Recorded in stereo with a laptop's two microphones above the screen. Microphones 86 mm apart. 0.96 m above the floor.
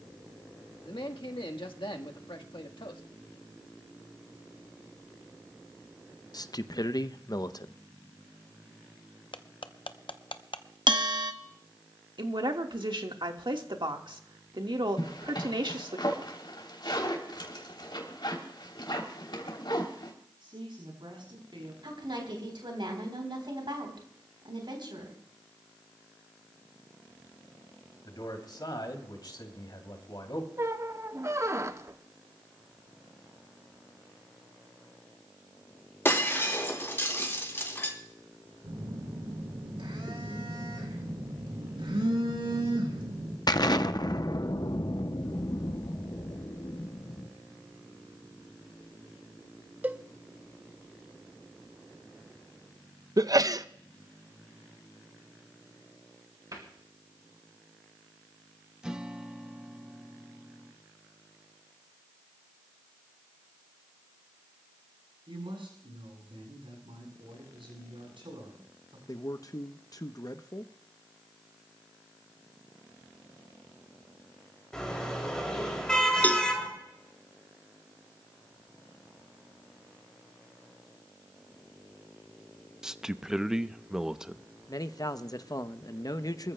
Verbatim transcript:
The man came in just then with a fresh plate of toast. Stupidity militant. In whatever position I placed the box, the needle pertinaciously seizes abreast of field. How can I give you to a man I know nothing about? An adventurer. The door at the side, which Sydney had left wide open. You must know, then, that my boy is in the artillery. If they were too, too dreadful? Stupidity militant. Many thousands had fallen, and no new troops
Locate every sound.
0.8 s a man speaking: 75° left (ahead or behind), 1.4 m
6.3 s a man speaking: 50° left (ahead or behind), 0.6 m
9.3 s cutlery clinking: 75° left (ahead or behind), 0.7 m
10.9 s a bell: 60° right (ahead or behind), 1.0 m
12.2 s a woman speaking: 65° right (ahead or behind), 1.5 m
15.0 s a zipper: 65° left (ahead or behind), 3 m
20.4 s a woman speaking: 70° right (ahead or behind), 7.5 m
21.8 s a woman speaking: 65° right (ahead or behind), 3.5 m
28.1 s a man speaking: 55° left (ahead or behind), 2.5 m
30.6 s a squeak: 35° right (ahead or behind), 0.6 m
36.0 s breaking glass: 30° left (ahead or behind), 3 m
38.6 s a phone buzzing: 80° right, 3.5 m
43.5 s an explosion: 50° left (ahead or behind), 0.7 m
49.8 s a cowbell: 20° right (ahead or behind), 0.6 m
53.2 s a sneeze: 45° right (ahead or behind), 0.5 m
56.5 s a cupboard door: 50° right (ahead or behind), 2.5 m
58.8 s a guitar: 10° right (ahead or behind), 0.7 m
65.3 s a man speaking: 85° right, 8 m
69.1 s a man speaking: 45° left (ahead or behind), 0.7 m
74.7 s a car horn: 10° left (ahead or behind), 3 m
76.2 s a cowbell: 15° left (ahead or behind), 0.5 m
82.8 s a man speaking: 5° right (ahead or behind), 0.6 m
84.7 s a man speaking: 45° left (ahead or behind), 0.7 m